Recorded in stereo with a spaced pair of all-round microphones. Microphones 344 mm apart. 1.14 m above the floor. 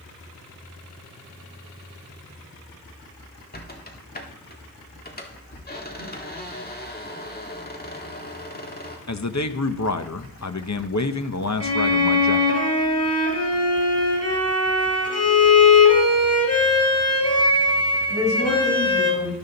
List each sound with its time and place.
3.5 s a squeak: 25° left (ahead or behind), 1.8 m
9.1 s a man speaking: 50° left (ahead or behind), 0.9 m
11.6 s a violin: 45° left (ahead or behind), 3 m
18.1 s a woman speaking: centre (ahead or behind), 8 m